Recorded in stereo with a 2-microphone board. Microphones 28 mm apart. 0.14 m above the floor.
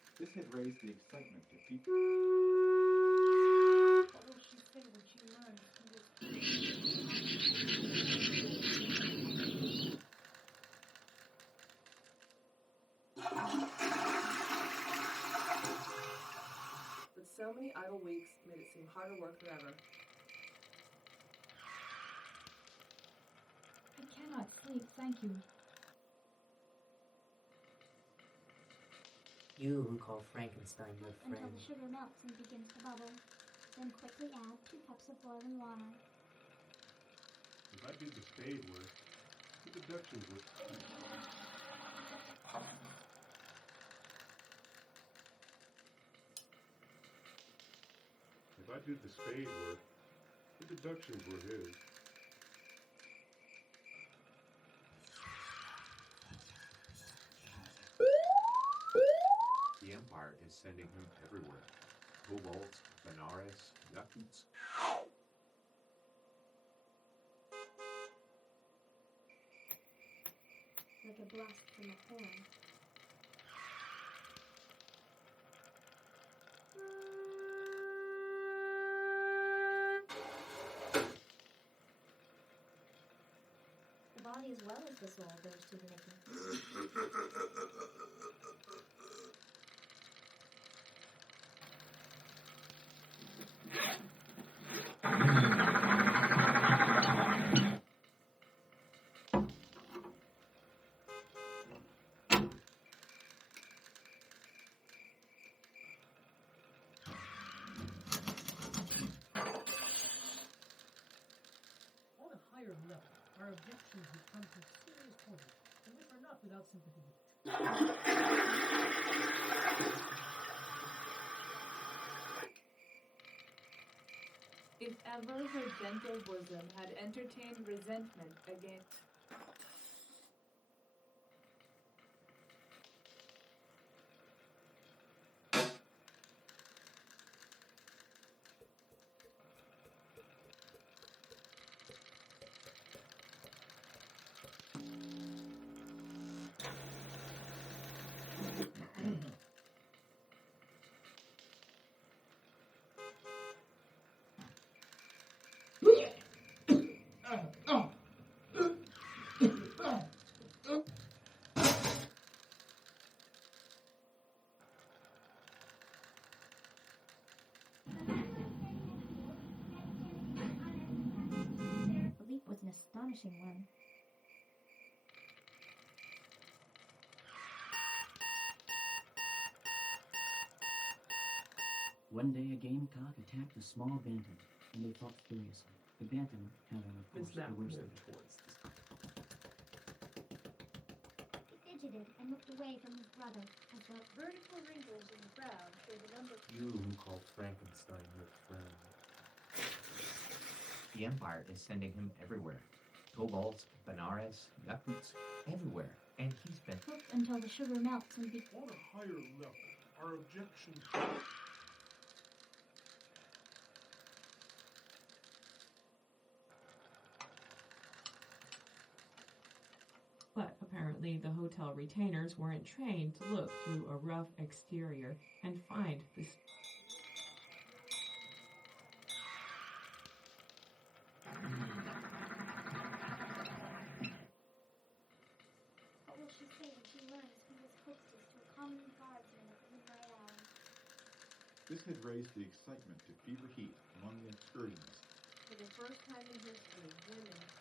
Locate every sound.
0.2 s a man speaking: 20° right (ahead or behind), 1.3 m; by 1.8 s 45° right (ahead or behind), 1.8 m
1.9 s a flute: 10° left (ahead or behind), 0.7 m
4.1 s a woman speaking: 40° right (ahead or behind), 2 m
6.2 s a bird: 30° right (ahead or behind), 2 m
13.2 s a toilet flushing: 25° right (ahead or behind), 0.5 m
17.2 s a woman speaking: 5° left (ahead or behind), 1.2 m
23.9 s a woman speaking: 30° right (ahead or behind), 2.0 m
29.6 s a man speaking: 10° left (ahead or behind), 1.3 m
31.0 s a woman speaking: 30° left (ahead or behind), 1.4 m
37.7 s a man speaking: 35° right (ahead or behind), 2.5 m
40.5 s a toilet flushing: 50° right (ahead or behind), 1.6 m
42.4 s a drawer: 60° right (ahead or behind), 1.9 m
46.4 s cutlery clinking: 5° left (ahead or behind), 0.8 m
48.6 s a man speaking: 5° left (ahead or behind), 1.3 m
54.9 s whispering: 15° left (ahead or behind), 1.4 m
58.0 s an alarm: 10° left (ahead or behind), 1.6 m
59.8 s a man speaking: 5° left (ahead or behind), 1.2 m
64.5 s a whoosh: 10° left (ahead or behind), 0.6 m
69.7 s scissors: 65° right (ahead or behind), 1.4 m
71.0 s a woman speaking: 25° right (ahead or behind), 1.4 m
76.8 s a flute: 45° right (ahead or behind), 0.9 m
80.1 s a sliding door: 15° left (ahead or behind), 1.5 m
84.2 s a woman speaking: 20° left (ahead or behind), 1.0 m
86.3 s laughter: 15° right (ahead or behind), 1.6 m
91.6 s a zipper: 50° right (ahead or behind), 0.7 m
95.0 s a bird: 55° right (ahead or behind), 0.7 m
99.3 s a door slam: 25° right (ahead or behind), 1.4 m
103.6 s a finger snap: 15° right (ahead or behind), 1.4 m
107.1 s a cupboard door: 15° left (ahead or behind), 1.8 m
108.9 s a clunk: 35° right (ahead or behind), 2 m
112.2 s a man speaking: 20° left (ahead or behind), 1.6 m
117.5 s a toilet flushing: 40° right (ahead or behind), 0.8 m
122.5 s a finger snap: 30° right (ahead or behind), 1.5 m
124.8 s a woman speaking: 10° left (ahead or behind), 1.2 m
128.9 s a clunk: 25° right (ahead or behind), 1.0 m
135.5 s a snare drum: 15° right (ahead or behind), 0.7 m
138.6 s tapping: 5° right (ahead or behind), 1.0 m
144.7 s a microwave: 15° right (ahead or behind), 0.8 m
146.6 s a zipper: 30° right (ahead or behind), 1.2 m
148.7 s a cough: 30° right (ahead or behind), 2.5 m
154.4 s a running tap: 20° right (ahead or behind), 1.1 m
155.8 s a shout: 45° right (ahead or behind), 2.5 m
160.9 s a pop: 25° right (ahead or behind), 1.1 m
167.9 s a child speaking: 40° right (ahead or behind), 1.2 m
172.2 s a woman speaking: 30° left (ahead or behind), 1.2 m
177.7 s an alarm clock: 35° left (ahead or behind), 1.0 m
182.1 s a man speaking: 30° right (ahead or behind), 1.8 m
187.1 s a woman speaking: 25° right (ahead or behind), 2 m
188.6 s a clap: 35° right (ahead or behind), 1.4 m
191.5 s a woman speaking: 30° left (ahead or behind), 1.2 m
194.1 s a woman speaking: 25° right (ahead or behind), 2 m
196.5 s a man speaking: 5° left (ahead or behind), 1.4 m
199.5 s tearing paper: 25° right (ahead or behind), 0.8 m
200.9 s a man speaking: 25° right (ahead or behind), 1.1 m
206.9 s a woman speaking: 25° right (ahead or behind), 1.2 m
208.5 s a man speaking: 20° right (ahead or behind), 1.6 m
210.9 s an explosion: 20° left (ahead or behind), 0.9 m
217.2 s keys jangling: 25° right (ahead or behind), 0.9 m
220.3 s a woman speaking: 10° left (ahead or behind), 1.7 m
226.5 s a bell: 25° right (ahead or behind), 0.6 m
231.2 s a bird: 50° right (ahead or behind), 0.8 m
236.1 s a woman speaking: 25° right (ahead or behind), 2 m
241.7 s a man speaking: 40° right (ahead or behind), 2 m
245.5 s a woman speaking: 30° right (ahead or behind), 1.9 m